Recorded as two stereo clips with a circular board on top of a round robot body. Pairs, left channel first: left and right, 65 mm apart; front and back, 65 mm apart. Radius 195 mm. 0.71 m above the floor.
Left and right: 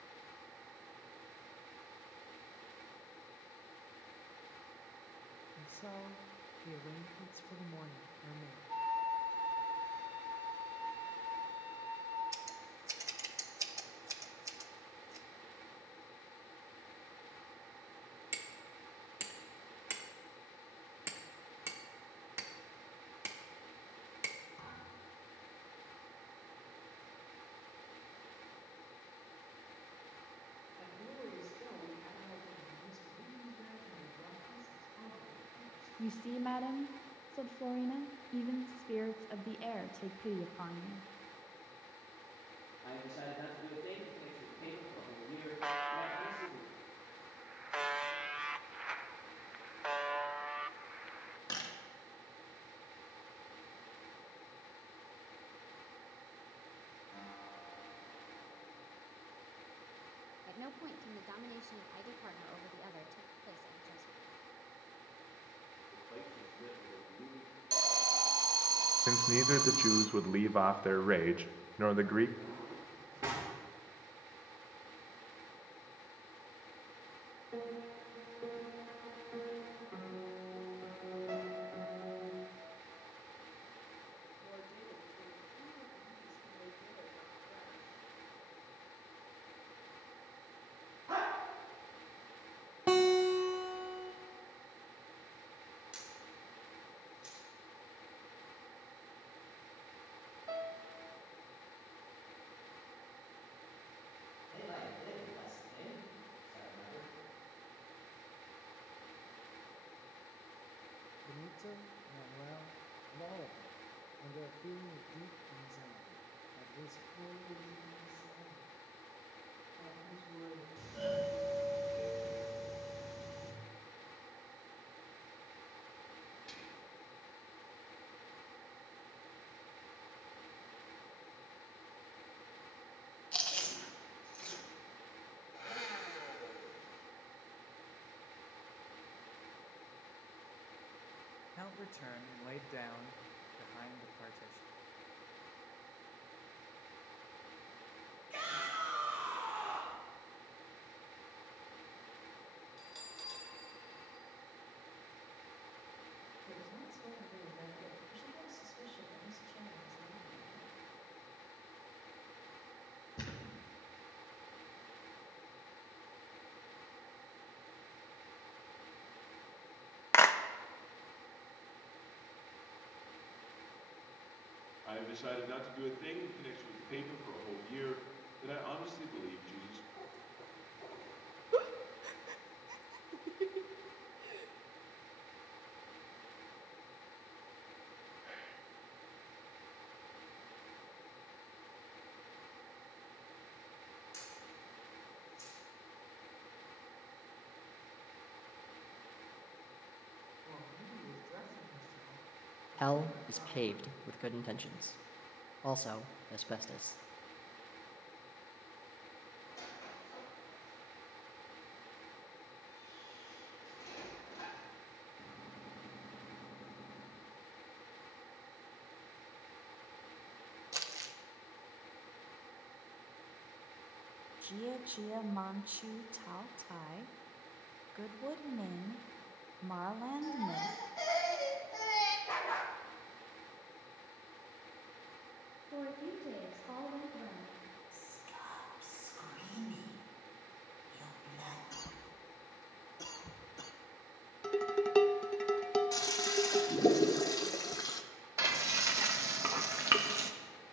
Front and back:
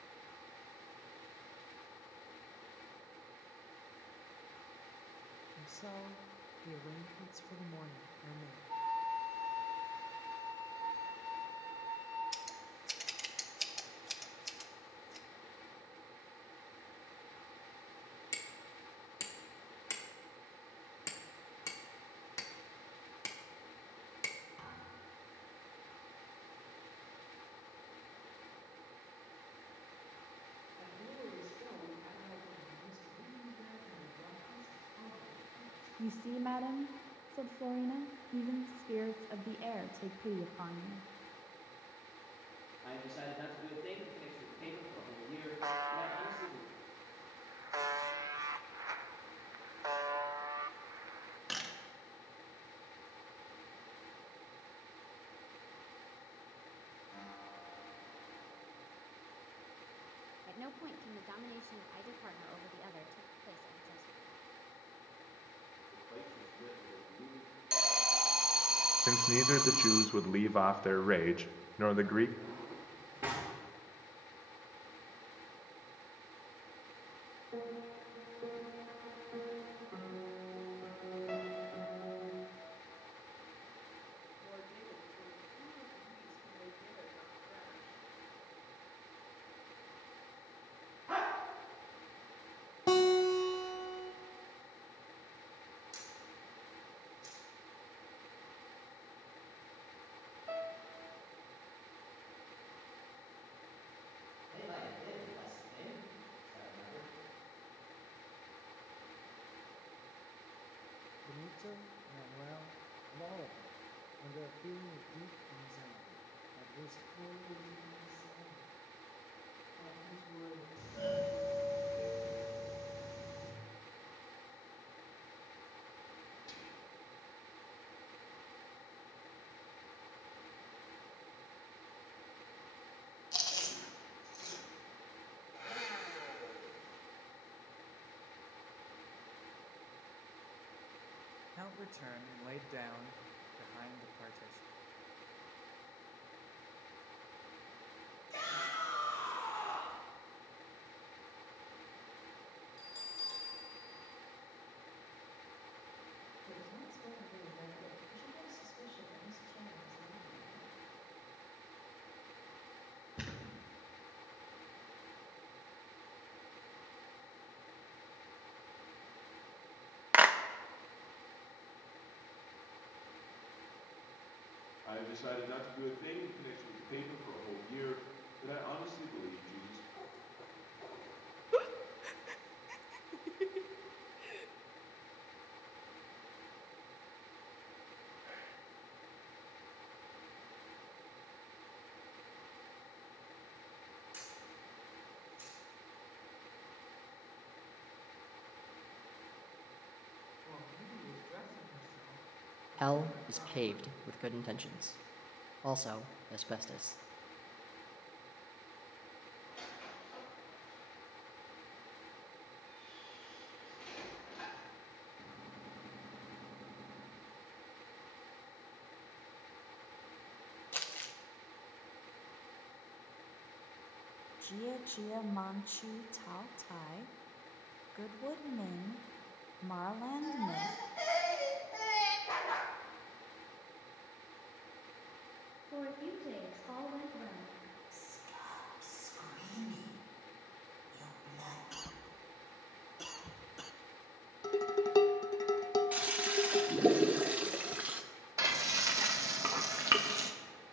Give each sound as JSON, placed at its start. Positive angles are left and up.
{"t": 5.6, "sound": "a woman speaking", "azimuth_deg": 35, "distance_m": 0.9}
{"t": 8.7, "sound": "a flute", "azimuth_deg": -140, "distance_m": 3.5}
{"t": 12.3, "sound": "scissors", "azimuth_deg": -90, "distance_m": 1.2}
{"t": 18.3, "sound": "hammering", "azimuth_deg": -40, "distance_m": 1.3}
{"t": 24.6, "sound": "a thud", "azimuth_deg": 105, "distance_m": 5.5}
{"t": 30.8, "sound": "a woman speaking", "azimuth_deg": 170, "distance_m": 2.5}
{"t": 36.0, "sound": "a woman speaking", "azimuth_deg": 160, "distance_m": 0.7}
{"t": 42.8, "sound": "a man speaking", "azimuth_deg": 80, "distance_m": 2.5}
{"t": 45.6, "sound": "a buzzer", "azimuth_deg": -165, "distance_m": 0.6}
{"t": 51.5, "sound": "a camera shutter", "azimuth_deg": 90, "distance_m": 1.9}
{"t": 57.1, "sound": "a guitar", "azimuth_deg": 50, "distance_m": 3.5}
{"t": 60.5, "sound": "a woman speaking", "azimuth_deg": -130, "distance_m": 0.8}
{"t": 65.9, "sound": "a man speaking", "azimuth_deg": 30, "distance_m": 2.5}
{"t": 67.7, "sound": "an alarm", "azimuth_deg": -100, "distance_m": 0.5}
{"t": 69.1, "sound": "a man speaking", "azimuth_deg": -60, "distance_m": 0.9}
{"t": 72.4, "sound": "a drawer", "azimuth_deg": -130, "distance_m": 5.0}
{"t": 77.5, "sound": "a piano", "azimuth_deg": -155, "distance_m": 3.0}
{"t": 81.3, "sound": "a piano", "azimuth_deg": -80, "distance_m": 2.5}
{"t": 84.4, "sound": "a woman speaking", "azimuth_deg": 75, "distance_m": 2.5}
{"t": 91.1, "sound": "a dog barking", "azimuth_deg": -110, "distance_m": 4.0}
{"t": 92.9, "sound": "a guitar", "azimuth_deg": -25, "distance_m": 0.5}
{"t": 95.9, "sound": "a camera shutter", "azimuth_deg": -165, "distance_m": 4.5}
{"t": 100.5, "sound": "a piano", "azimuth_deg": -120, "distance_m": 1.1}
{"t": 104.5, "sound": "a man speaking", "azimuth_deg": 145, "distance_m": 6.5}
{"t": 111.3, "sound": "a man speaking", "azimuth_deg": 75, "distance_m": 0.9}
{"t": 117.1, "sound": "a woman speaking", "azimuth_deg": -35, "distance_m": 7.0}
{"t": 120.8, "sound": "a doorbell", "azimuth_deg": -5, "distance_m": 3.0}
{"t": 126.5, "sound": "whispering", "azimuth_deg": 5, "distance_m": 2.0}
{"t": 133.3, "sound": "chewing", "azimuth_deg": 20, "distance_m": 1.7}
{"t": 135.5, "sound": "a blender", "azimuth_deg": 50, "distance_m": 0.7}
{"t": 141.6, "sound": "a man speaking", "azimuth_deg": 140, "distance_m": 0.8}
{"t": 148.3, "sound": "a shout", "azimuth_deg": -25, "distance_m": 7.5}
{"t": 152.8, "sound": "a bell", "azimuth_deg": 0, "distance_m": 4.0}
{"t": 156.5, "sound": "a woman speaking", "azimuth_deg": -5, "distance_m": 4.5}
{"t": 163.2, "sound": "a thud", "azimuth_deg": 105, "distance_m": 1.5}
{"t": 170.1, "sound": "a clap", "azimuth_deg": 125, "distance_m": 0.8}
{"t": 174.8, "sound": "a man speaking", "azimuth_deg": -5, "distance_m": 2.5}
{"t": 179.9, "sound": "a cat meowing", "azimuth_deg": 65, "distance_m": 1.1}
{"t": 181.5, "sound": "a giggle", "azimuth_deg": -90, "distance_m": 0.5}
{"t": 188.2, "sound": "whispering", "azimuth_deg": -165, "distance_m": 1.0}
{"t": 194.1, "sound": "a camera shutter", "azimuth_deg": 125, "distance_m": 5.0}
{"t": 200.4, "sound": "a woman speaking", "azimuth_deg": -110, "distance_m": 2.5}
{"t": 202.8, "sound": "a man speaking", "azimuth_deg": 130, "distance_m": 0.7}
{"t": 209.5, "sound": "a squeak", "azimuth_deg": 70, "distance_m": 5.5}
{"t": 215.2, "sound": "a gunshot", "azimuth_deg": 135, "distance_m": 7.0}
{"t": 220.7, "sound": "crumpling", "azimuth_deg": -55, "distance_m": 1.2}
{"t": 224.4, "sound": "a woman speaking", "azimuth_deg": -40, "distance_m": 0.8}
{"t": 230.2, "sound": "a baby crying", "azimuth_deg": 60, "distance_m": 1.1}
{"t": 232.3, "sound": "a dog barking", "azimuth_deg": 35, "distance_m": 1.6}
{"t": 235.7, "sound": "a woman speaking", "azimuth_deg": -105, "distance_m": 2.0}
{"t": 237.9, "sound": "whispering", "azimuth_deg": -150, "distance_m": 3.5}
{"t": 241.7, "sound": "a cough", "azimuth_deg": 95, "distance_m": 1.1}
{"t": 244.4, "sound": "dishes clattering", "azimuth_deg": 10, "distance_m": 0.6}
{"t": 245.9, "sound": "a toilet flushing", "azimuth_deg": 115, "distance_m": 0.9}
{"t": 248.4, "sound": "frying", "azimuth_deg": -135, "distance_m": 0.9}